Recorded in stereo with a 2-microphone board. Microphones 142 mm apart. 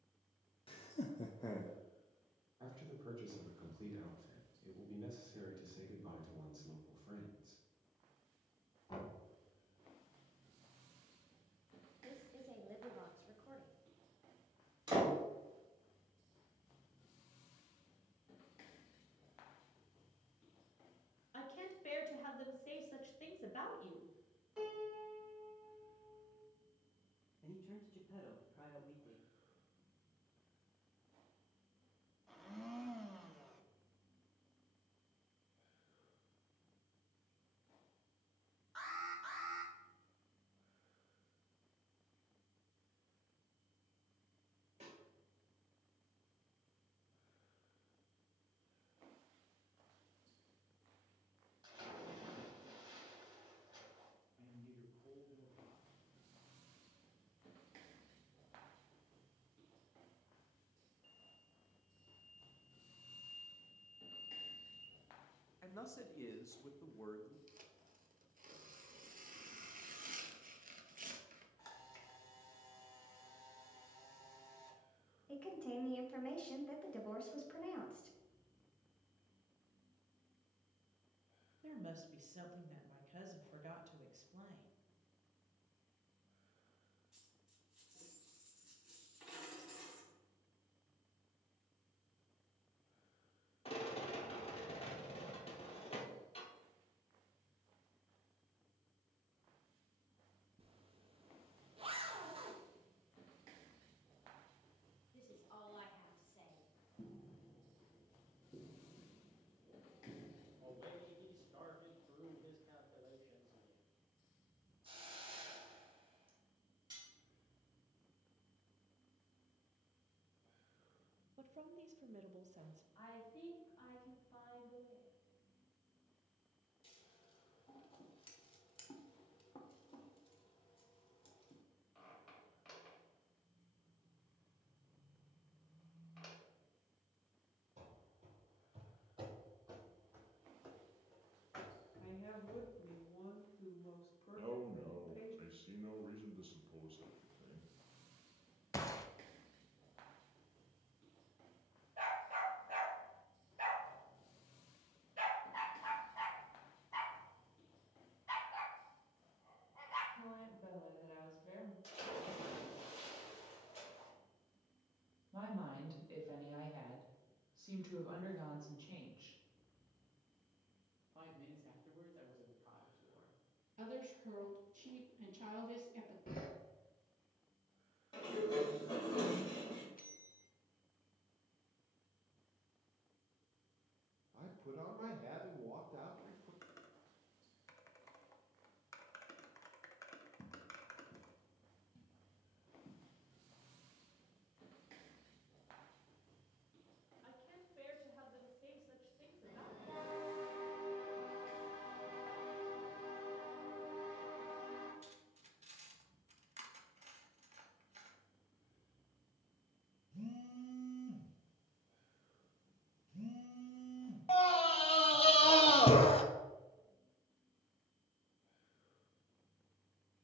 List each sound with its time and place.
0.7 s laughter: 40° left (ahead or behind), 0.8 m; by 1.8 s 10° left (ahead or behind), 0.9 m
2.6 s a man speaking: 35° right (ahead or behind), 3.5 m
8.9 s knocking: 35° left (ahead or behind), 2 m
12.0 s a woman speaking: 15° right (ahead or behind), 0.7 m
14.9 s a door slam: 30° right (ahead or behind), 2.5 m
21.3 s a woman speaking: 60° left (ahead or behind), 1.3 m
24.6 s a piano: 5° right (ahead or behind), 2.5 m
27.4 s a man speaking: 15° left (ahead or behind), 1.0 m
32.3 s a blender: centre (ahead or behind), 0.6 m
38.8 s an alarm: 5° left (ahead or behind), 2 m
44.8 s a snare drum: 55° right (ahead or behind), 2.5 m
51.6 s a splash: 30° right (ahead or behind), 3 m
54.4 s a man speaking: 15° right (ahead or behind), 2.5 m
61.0 s an explosion: 65° left (ahead or behind), 1.5 m
65.6 s a man speaking: 20° left (ahead or behind), 0.7 m
67.5 s tearing paper: 75° right (ahead or behind), 0.6 m
71.6 s a camera shutter: 25° left (ahead or behind), 1.3 m
75.3 s a woman speaking: 10° left (ahead or behind), 1.5 m
81.6 s a woman speaking: 60° right (ahead or behind), 1.0 m
87.1 s a dropped coin: 5° right (ahead or behind), 2.5 m
93.7 s a rattle: 45° left (ahead or behind), 1.0 m
100.6 s a zipper: 40° right (ahead or behind), 0.6 m
105.1 s a woman speaking: 35° left (ahead or behind), 1.9 m
107.0 s footsteps: 45° left (ahead or behind), 1.5 m; by 111.6 s 30° right (ahead or behind), 2.5 m
110.6 s a man speaking: 30° right (ahead or behind), 1.5 m
114.8 s a hiss: 40° right (ahead or behind), 1.0 m
116.9 s cutlery clinking: 30° right (ahead or behind), 3 m
121.4 s a woman speaking: 55° right (ahead or behind), 0.6 m
123.0 s a woman speaking: 35° left (ahead or behind), 2.5 m
126.8 s scissors: 40° left (ahead or behind), 1.0 m
131.9 s a squeak: centre (ahead or behind), 2.5 m
137.8 s running footsteps: 60° right (ahead or behind), 1.8 m; by 143.0 s 10° left (ahead or behind), 3.5 m
142.0 s a woman speaking: 45° left (ahead or behind), 1.5 m
144.4 s a man speaking: 40° right (ahead or behind), 0.8 m
148.7 s a gunshot: 25° left (ahead or behind), 0.5 m
152.0 s a dog barking: 65° right (ahead or behind), 1.4 m
155.5 s a dog barking: 20° left (ahead or behind), 1.8 m
160.2 s a woman speaking: 65° left (ahead or behind), 1.6 m
161.8 s a splash: 50° left (ahead or behind), 2 m
165.3 s a woman speaking: 30° right (ahead or behind), 2 m
171.2 s a man speaking: 35° right (ahead or behind), 1.3 m
173.8 s a woman speaking: 60° right (ahead or behind), 1.7 m
176.3 s a door slam: 75° left (ahead or behind), 1.6 m
178.1 s a sliding door: 35° left (ahead or behind), 2 m
180.0 s a bell: 80° left, 0.6 m
184.3 s a man speaking: 55° right (ahead or behind), 0.7 m
186.6 s typing on a keyboard: 20° left (ahead or behind), 0.7 m
190.4 s footsteps: 35° left (ahead or behind), 1.2 m; by 193.1 s 20° left (ahead or behind), 2.5 m
197.2 s a woman speaking: 15° right (ahead or behind), 3 m
199.4 s a bell: 40° right (ahead or behind), 2 m
205.0 s cutlery clinking: 50° right (ahead or behind), 0.7 m
210.1 s a phone buzzing: 60° right (ahead or behind), 1.9 m
214.3 s a scream: 45° left (ahead or behind), 0.8 m